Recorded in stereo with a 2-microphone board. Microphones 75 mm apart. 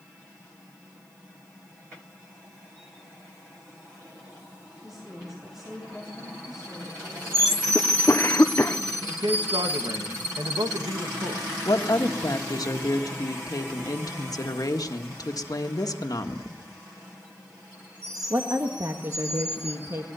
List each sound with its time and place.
4.8 s a woman speaking: 5° right (ahead or behind), 3.5 m
7.8 s a cough: 30° left (ahead or behind), 0.8 m
9.1 s a man speaking: 70° right (ahead or behind), 2 m
11.7 s a woman speaking: 55° left (ahead or behind), 1.6 m
18.3 s a woman speaking: 40° right (ahead or behind), 1.6 m